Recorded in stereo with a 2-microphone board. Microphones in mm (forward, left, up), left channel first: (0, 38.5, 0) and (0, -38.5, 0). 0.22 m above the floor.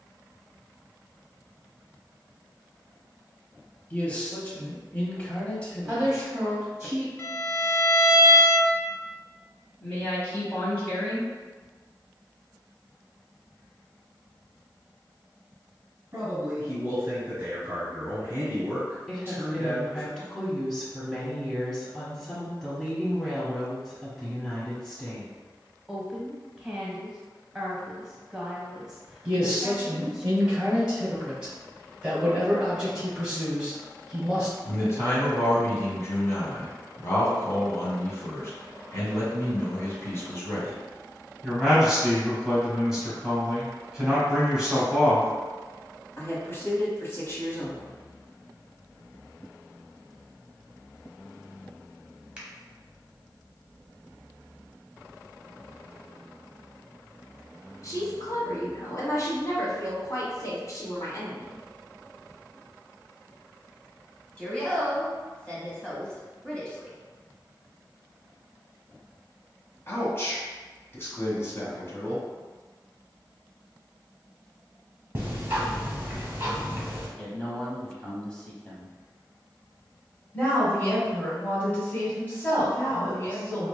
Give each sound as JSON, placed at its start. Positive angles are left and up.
{"t": 3.9, "sound": "a man speaking", "side_deg": 15, "distance_m": 0.9}
{"t": 5.9, "sound": "a woman speaking", "side_deg": -15, "distance_m": 1.4}
{"t": 7.2, "sound": "a violin", "side_deg": 35, "distance_m": 0.7}
{"t": 9.8, "sound": "a woman speaking", "side_deg": 20, "distance_m": 1.4}
{"t": 16.1, "sound": "a man speaking", "side_deg": -30, "distance_m": 1.7}
{"t": 19.1, "sound": "a woman speaking", "side_deg": 0, "distance_m": 1.6}
{"t": 25.9, "sound": "a woman speaking", "side_deg": -5, "distance_m": 1.0}
{"t": 29.2, "sound": "a man speaking", "side_deg": -15, "distance_m": 1.7}
{"t": 34.6, "sound": "a man speaking", "side_deg": 35, "distance_m": 1.7}
{"t": 41.4, "sound": "a man speaking", "side_deg": -5, "distance_m": 1.5}
{"t": 46.2, "sound": "a woman speaking", "side_deg": 30, "distance_m": 1.3}
{"t": 52.4, "sound": "a finger snap", "side_deg": -15, "distance_m": 1.0}
{"t": 57.8, "sound": "a woman speaking", "side_deg": 45, "distance_m": 1.4}
{"t": 64.4, "sound": "a woman speaking", "side_deg": 10, "distance_m": 1.2}
{"t": 69.9, "sound": "a man speaking", "side_deg": 30, "distance_m": 1.5}
{"t": 75.2, "sound": "ticking", "side_deg": -30, "distance_m": 1.2}
{"t": 77.2, "sound": "a man speaking", "side_deg": 10, "distance_m": 1.0}
{"t": 80.3, "sound": "a woman speaking", "side_deg": 25, "distance_m": 1.9}
{"t": 82.7, "sound": "a woman speaking", "side_deg": 35, "distance_m": 1.4}